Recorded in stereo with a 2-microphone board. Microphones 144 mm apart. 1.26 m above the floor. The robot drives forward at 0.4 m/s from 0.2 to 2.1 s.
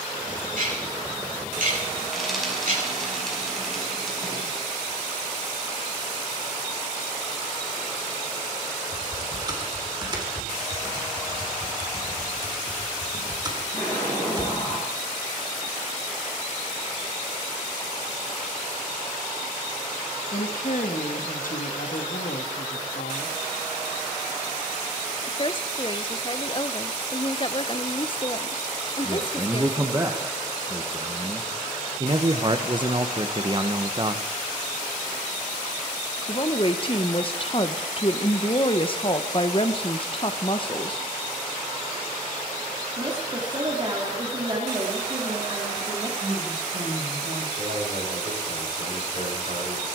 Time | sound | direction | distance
0.6 | ticking | 70° right (ahead or behind) | 7.5 m
2.1 | frying | centre (ahead or behind) | 5 m
8.9 | typing on a keyboard | 30° right (ahead or behind) | 3 m
13.7 | an explosion | 20° left (ahead or behind) | 10 m
20.3 | a woman speaking | 70° left (ahead or behind) | 1.7 m
25.3 | a woman speaking | 35° left (ahead or behind) | 0.6 m
29.0 | a man speaking | 20° right (ahead or behind) | 1.5 m
32.0 | a man speaking | 35° right (ahead or behind) | 1.2 m
36.3 | a woman speaking | 40° left (ahead or behind) | 1.2 m
43.0 | a woman speaking | 30° right (ahead or behind) | 2.5 m
46.2 | a woman speaking | 75° right (ahead or behind) | 4.5 m
47.5 | a man speaking | 75° right (ahead or behind) | 8.5 m